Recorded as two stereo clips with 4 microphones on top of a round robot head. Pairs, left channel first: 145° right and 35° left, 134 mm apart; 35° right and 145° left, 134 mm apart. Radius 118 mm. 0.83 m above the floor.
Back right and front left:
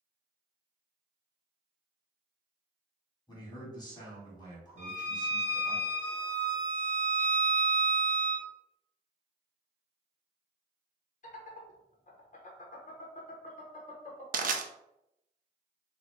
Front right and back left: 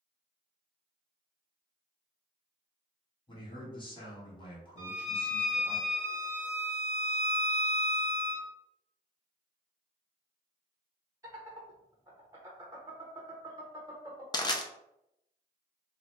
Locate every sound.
3.3 s a man speaking: 85° right, 1.7 m
4.8 s a violin: straight ahead, 0.6 m
11.2 s laughter: 150° right, 0.9 m
14.3 s crushing: 20° left, 0.6 m